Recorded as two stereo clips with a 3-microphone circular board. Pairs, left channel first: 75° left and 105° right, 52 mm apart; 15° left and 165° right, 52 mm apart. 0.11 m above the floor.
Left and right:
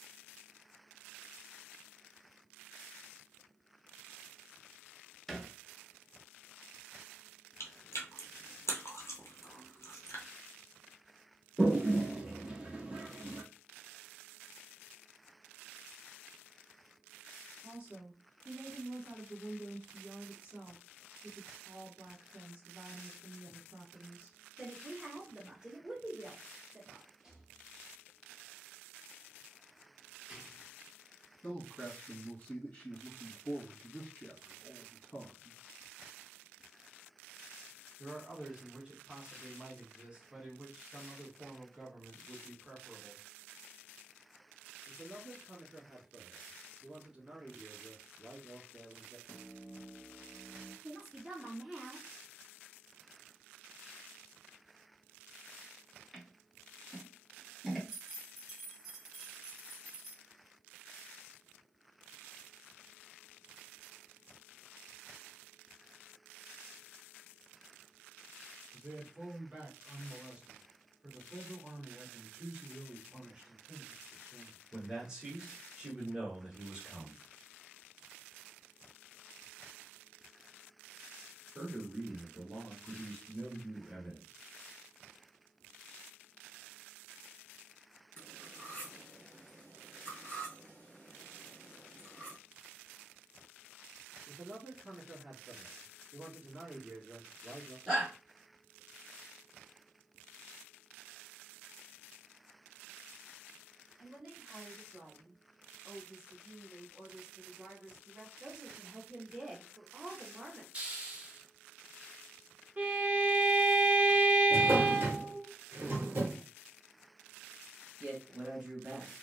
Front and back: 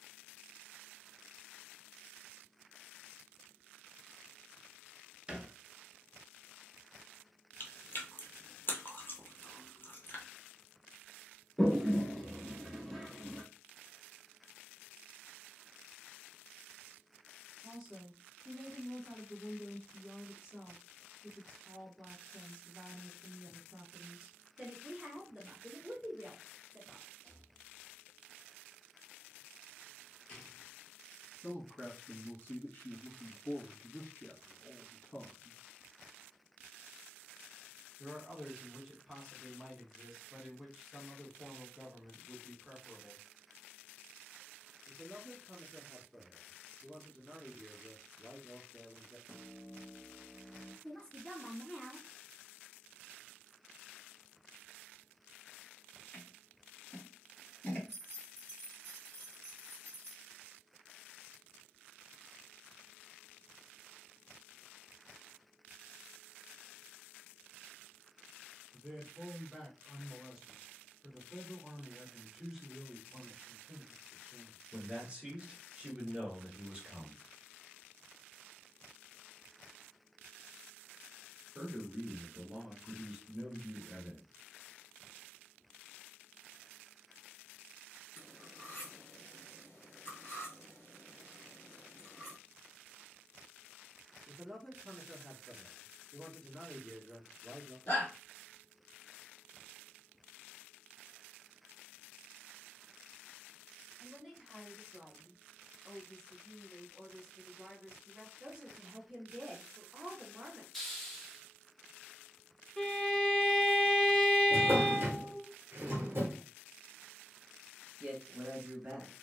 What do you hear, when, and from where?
5.3 s a thud: 155° left, 0.5 m
7.6 s chewing: 60° left, 0.7 m
11.6 s a toilet flushing: 70° right, 0.7 m
17.6 s a woman speaking: 95° right, 1.4 m
24.6 s a woman speaking: 145° right, 1.1 m
27.2 s a rattle: 25° right, 1.0 m
31.4 s a man speaking: 25° left, 1.7 m
38.0 s a man speaking: 80° right, 1.4 m
44.9 s a man speaking: 45° right, 1.8 m
49.3 s a microwave: 15° left, 1.8 m
50.8 s a woman speaking: 20° right, 1.1 m
56.1 s scissors: 10° right, 1.3 m
57.9 s keys jangling: 20° right, 1.9 m
68.7 s a man speaking: 85° right, 1.1 m
74.7 s a man speaking: 150° right, 1.1 m
81.5 s a man speaking: 165° right, 1.1 m
88.2 s cutlery clinking: 45° left, 1.3 m
94.3 s a man speaking: 45° right, 1.9 m
97.9 s a shout: 20° right, 1.5 m
104.0 s a woman speaking: 100° right, 1.7 m
108.4 s a woman speaking: 120° right, 1.1 m
110.7 s a hiss: 65° right, 0.8 m
112.8 s a violin: 55° right, 0.7 m
114.5 s a drawer: 130° right, 0.8 m
118.0 s a man speaking: 135° right, 1.5 m